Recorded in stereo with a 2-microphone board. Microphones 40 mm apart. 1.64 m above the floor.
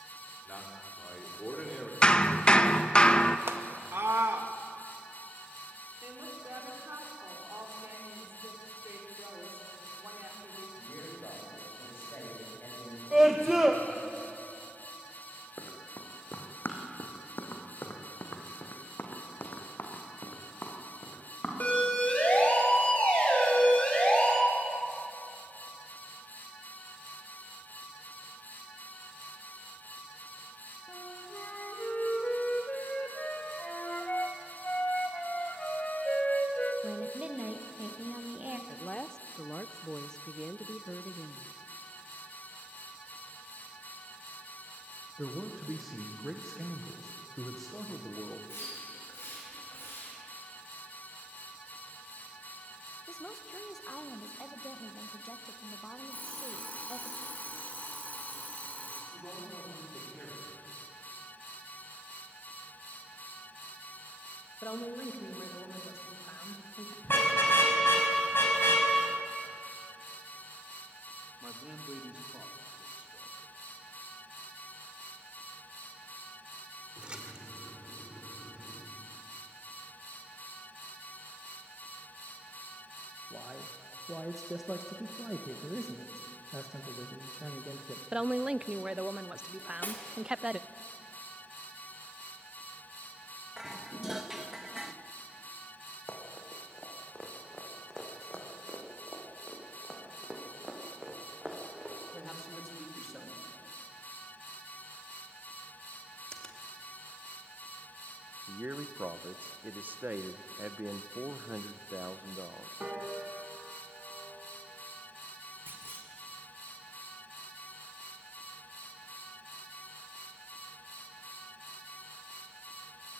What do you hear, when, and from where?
0.5 s a man speaking: 15° left (ahead or behind), 4.5 m
2.0 s hammering: 25° left (ahead or behind), 1.0 m
3.5 s a scream: 85° right, 2.5 m
6.0 s a woman speaking: 70° right (ahead or behind), 4.5 m
10.8 s a man speaking: 65° left (ahead or behind), 9 m
13.1 s a scream: 15° right (ahead or behind), 1.3 m
15.6 s running footsteps: 45° left (ahead or behind), 3.5 m; by 21.5 s 35° left (ahead or behind), 5.5 m
21.6 s a siren: 40° left (ahead or behind), 6 m; by 24.4 s 30° left (ahead or behind), 7 m
30.9 s a flute: 35° left (ahead or behind), 2.5 m
36.8 s a woman speaking: 35° right (ahead or behind), 1.6 m
38.7 s a woman speaking: 15° left (ahead or behind), 0.8 m
45.2 s a man speaking: 5° left (ahead or behind), 1.7 m
48.5 s a splash: 85° left, 8.5 m
53.1 s a woman speaking: 10° left (ahead or behind), 1.3 m
56.1 s an alarm clock: 50° left (ahead or behind), 4 m
59.1 s a man speaking: 55° left (ahead or behind), 6 m
64.6 s a woman speaking: 85° left, 3 m
67.0 s a car horn: 65° left (ahead or behind), 5 m
71.4 s a man speaking: 35° right (ahead or behind), 2 m
77.0 s a splash: 25° right (ahead or behind), 2.5 m
83.3 s a man speaking: 5° right (ahead or behind), 1.2 m
88.1 s a woman speaking: 20° right (ahead or behind), 0.5 m
89.6 s cutlery clinking: 55° left (ahead or behind), 3 m
93.6 s dishes clattering: 15° right (ahead or behind), 1.0 m
96.1 s running footsteps: 20° left (ahead or behind), 4 m; by 102.0 s 15° right (ahead or behind), 6.5 m
102.1 s a man speaking: 10° right (ahead or behind), 3.5 m
106.3 s a finger snap: 20° left (ahead or behind), 2 m
108.5 s a man speaking: 50° right (ahead or behind), 0.8 m
112.8 s a piano: 45° right (ahead or behind), 3 m
115.7 s a clunk: 60° right (ahead or behind), 3 m